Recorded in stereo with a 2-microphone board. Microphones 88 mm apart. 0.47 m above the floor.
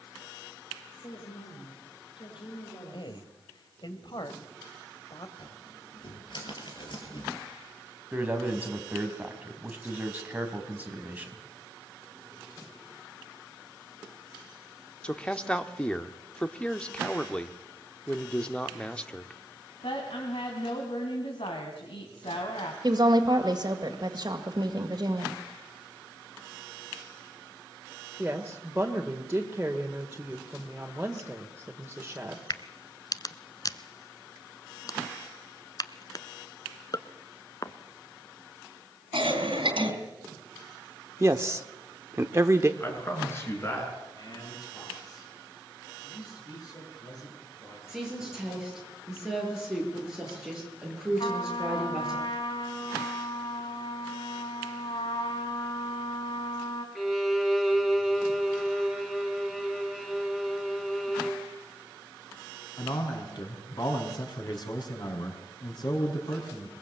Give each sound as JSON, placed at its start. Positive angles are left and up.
{"t": 1.0, "sound": "a woman speaking", "side_deg": 65, "distance_m": 6.0}
{"t": 2.9, "sound": "a man speaking", "side_deg": 55, "distance_m": 2.5}
{"t": 5.4, "sound": "a cupboard door", "side_deg": 60, "distance_m": 5.5}
{"t": 8.1, "sound": "a man speaking", "side_deg": -20, "distance_m": 3.5}
{"t": 15.0, "sound": "a man speaking", "side_deg": 10, "distance_m": 0.9}
{"t": 19.8, "sound": "a woman speaking", "side_deg": 75, "distance_m": 3.0}
{"t": 22.8, "sound": "a woman speaking", "side_deg": -50, "distance_m": 1.8}
{"t": 28.2, "sound": "a woman speaking", "side_deg": -20, "distance_m": 1.9}
{"t": 32.5, "sound": "a crack", "side_deg": 45, "distance_m": 0.8}
{"t": 39.1, "sound": "a cough", "side_deg": -70, "distance_m": 4.0}
{"t": 41.2, "sound": "a man speaking", "side_deg": -30, "distance_m": 0.9}
{"t": 42.8, "sound": "a man speaking", "side_deg": 25, "distance_m": 6.0}
{"t": 44.2, "sound": "a man speaking", "side_deg": 45, "distance_m": 9.5}
{"t": 47.9, "sound": "a woman speaking", "side_deg": -5, "distance_m": 8.5}
{"t": 51.2, "sound": "a trumpet", "side_deg": 65, "distance_m": 3.0}
{"t": 57.0, "sound": "a violin", "side_deg": 0, "distance_m": 2.5}
{"t": 62.8, "sound": "a man speaking", "side_deg": 50, "distance_m": 5.0}